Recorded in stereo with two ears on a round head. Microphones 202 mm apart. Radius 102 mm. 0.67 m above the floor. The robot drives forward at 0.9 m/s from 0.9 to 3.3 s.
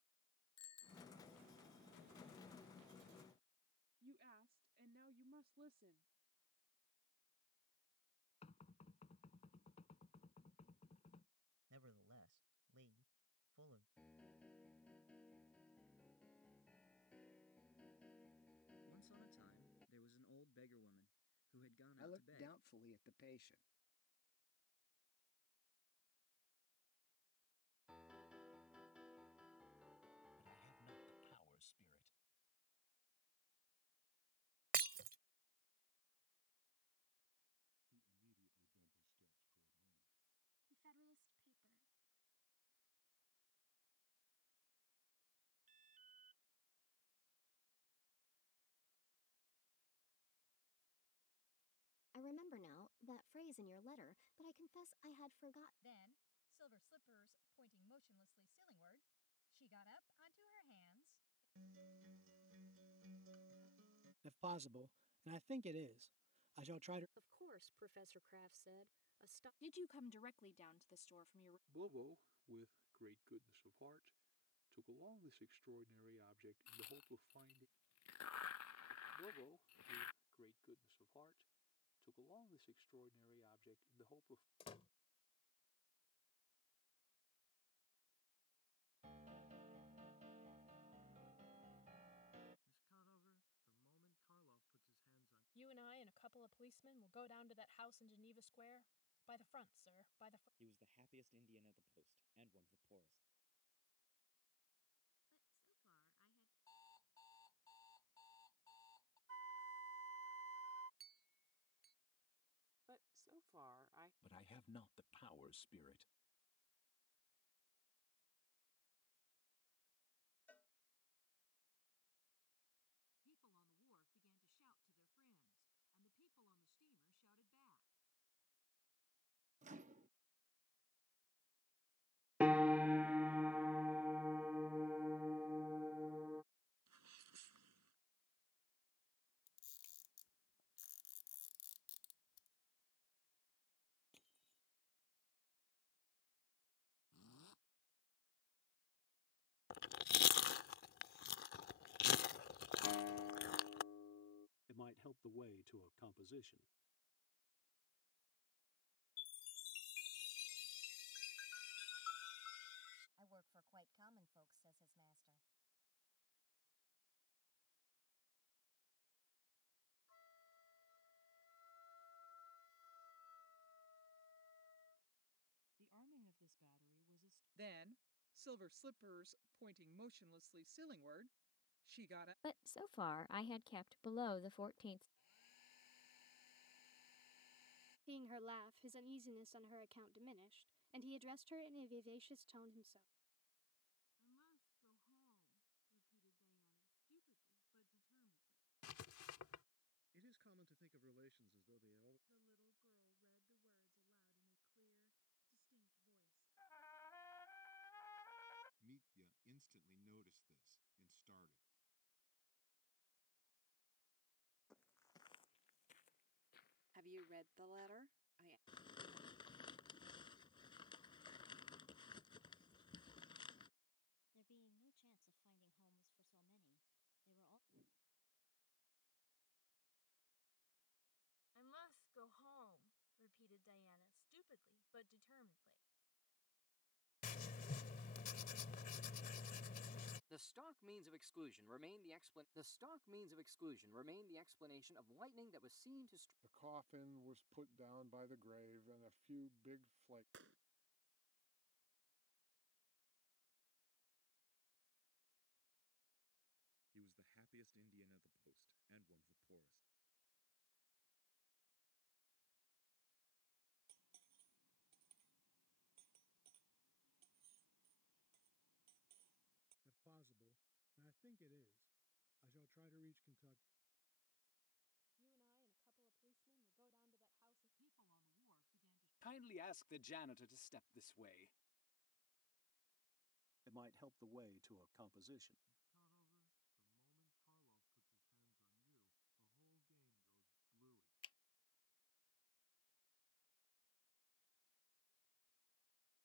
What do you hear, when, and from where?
0.6 s a bicycle bell: 85° left
4.0 s a woman speaking: 45° right (ahead or behind)
8.4 s knocking: 30° left (ahead or behind)
11.7 s a man speaking: 70° right (ahead or behind)
14.0 s a piano: 5° left (ahead or behind)
18.9 s a man speaking: 60° left (ahead or behind)
22.0 s a man speaking: 45° left (ahead or behind)
27.9 s a piano: 5° right (ahead or behind)
30.4 s a man speaking: 35° left (ahead or behind)
34.7 s breaking glass: 40° right (ahead or behind)
37.9 s a man speaking: 85° right
40.7 s a woman speaking: 55° right (ahead or behind)
45.7 s an alarm: 35° right (ahead or behind)
52.1 s a woman speaking: 30° left (ahead or behind)
55.8 s a woman speaking: 70° left (ahead or behind)
61.5 s a guitar: 65° right (ahead or behind)
64.2 s a man speaking: 30° right (ahead or behind)
67.2 s a woman speaking: 45° right (ahead or behind)
69.6 s a woman speaking: 30° left (ahead or behind)
71.7 s a man speaking: 45° right (ahead or behind)
76.7 s a crack: 70° left (ahead or behind)
79.1 s a man speaking: 25° left (ahead or behind)
84.6 s a door slam: 25° left (ahead or behind)
89.0 s a piano: 30° right (ahead or behind)
92.7 s a man speaking: 80° left
95.5 s a woman speaking: 30° left (ahead or behind)
100.6 s a man speaking: 30° right (ahead or behind)
105.3 s a woman speaking: 85° left
106.7 s an alarm clock: 15° left (ahead or behind)
109.3 s a flute: 65° right (ahead or behind)
111.0 s a clink: 45° right (ahead or behind)
112.9 s a woman speaking: 15° right (ahead or behind)
114.2 s a man speaking: 25° left (ahead or behind)
120.5 s a cowbell: 10° left (ahead or behind)
123.2 s a woman speaking: 85° left
129.6 s a microwave: 35° right (ahead or behind)
132.4 s a piano: 5° right (ahead or behind)
136.9 s a sneeze: 85° right
139.5 s a camera shutter: 65° left (ahead or behind)
144.1 s crushing: centre (ahead or behind)
147.1 s a zipper: 75° left (ahead or behind)
149.7 s chewing: 45° left (ahead or behind)
152.8 s a guitar: 75° left (ahead or behind)
154.7 s a man speaking: 55° left (ahead or behind)
159.2 s a chime: 75° left (ahead or behind)
163.2 s a woman speaking: 20° right (ahead or behind)
170.1 s a flute: 60° left (ahead or behind)
175.8 s a woman speaking: 80° right
177.6 s a woman speaking: 45° right (ahead or behind)
182.4 s a woman speaking: 20° left (ahead or behind)
185.2 s a hair dryer: 85° left
188.1 s a woman speaking: 25° right (ahead or behind)
194.2 s a woman speaking: 85° left
198.8 s writing: 65° left (ahead or behind)
200.1 s a man speaking: 50° right (ahead or behind)
202.3 s a woman speaking: 65° right (ahead or behind)
206.6 s a trumpet: 15° left (ahead or behind)
208.8 s a man speaking: 35° right (ahead or behind)
214.7 s footsteps: 5° left (ahead or behind); by 217.9 s 55° left (ahead or behind)
216.9 s a woman speaking: 35° right (ahead or behind)
218.7 s crumpling: 20° left (ahead or behind)
224.3 s a woman speaking: 85° left
227.7 s a whoosh: 45° right (ahead or behind)
231.6 s a woman speaking: 75° left (ahead or behind)
237.2 s writing: 35° left (ahead or behind)
240.3 s a man speaking: 5° right (ahead or behind)
242.6 s a man speaking: 15° right (ahead or behind)
246.4 s a man speaking: 30° right (ahead or behind)
250.3 s a gunshot: 50° right (ahead or behind)
256.9 s a man speaking: 65° right (ahead or behind)
263.9 s cutlery clinking: 80° right
269.9 s a man speaking: 10° right (ahead or behind)
275.2 s a woman speaking: 10° right (ahead or behind)
277.8 s a woman speaking: 75° right (ahead or behind)
279.2 s a man speaking: 35° left (ahead or behind)
283.7 s a man speaking: 15° right (ahead or behind)
285.7 s a man speaking: 80° right
291.2 s a finger snap: 20° left (ahead or behind)